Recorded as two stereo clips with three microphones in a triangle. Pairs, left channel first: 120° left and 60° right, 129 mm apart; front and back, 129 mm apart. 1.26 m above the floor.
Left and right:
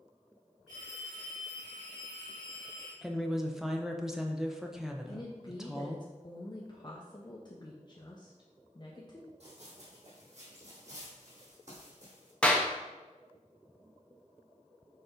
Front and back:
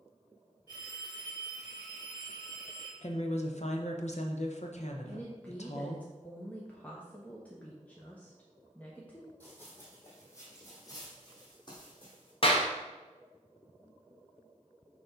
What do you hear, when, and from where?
0.7 s a phone ringing: 55° right, 3 m
3.0 s a woman speaking: 25° left, 0.8 m
5.1 s a woman speaking: 75° left, 0.8 m
9.4 s running footsteps: 75° right, 2.5 m; by 12.3 s 45° right, 3.5 m
12.4 s a clap: 40° left, 0.9 m